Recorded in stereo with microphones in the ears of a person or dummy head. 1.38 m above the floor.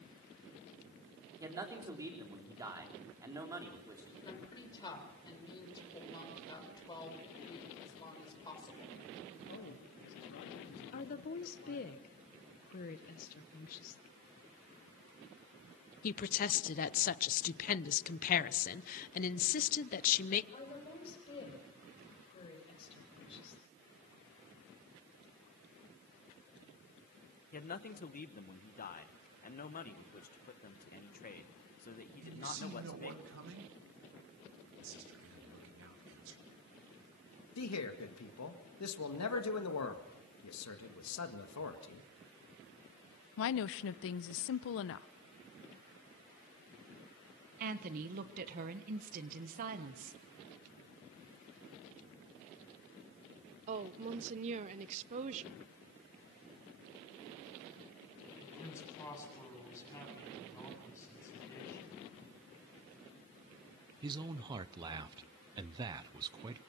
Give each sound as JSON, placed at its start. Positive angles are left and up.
{"t": 1.4, "sound": "a man speaking", "side_deg": -20, "distance_m": 3.5}
{"t": 4.2, "sound": "a woman speaking", "side_deg": 20, "distance_m": 5.5}
{"t": 9.5, "sound": "a man speaking", "side_deg": 65, "distance_m": 1.8}
{"t": 10.9, "sound": "a woman speaking", "side_deg": 45, "distance_m": 0.9}
{"t": 16.0, "sound": "a woman speaking", "side_deg": 45, "distance_m": 0.8}
{"t": 20.5, "sound": "a woman speaking", "side_deg": 30, "distance_m": 6.5}
{"t": 27.5, "sound": "a man speaking", "side_deg": 45, "distance_m": 1.0}
{"t": 32.2, "sound": "a man speaking", "side_deg": -70, "distance_m": 3.0}
{"t": 37.6, "sound": "a man speaking", "side_deg": 85, "distance_m": 1.9}
{"t": 43.4, "sound": "a woman speaking", "side_deg": 60, "distance_m": 0.5}
{"t": 47.6, "sound": "a woman speaking", "side_deg": -45, "distance_m": 1.2}
{"t": 53.7, "sound": "a woman speaking", "side_deg": -40, "distance_m": 0.7}
{"t": 58.3, "sound": "a man speaking", "side_deg": 15, "distance_m": 8.5}
{"t": 64.0, "sound": "a man speaking", "side_deg": -25, "distance_m": 0.6}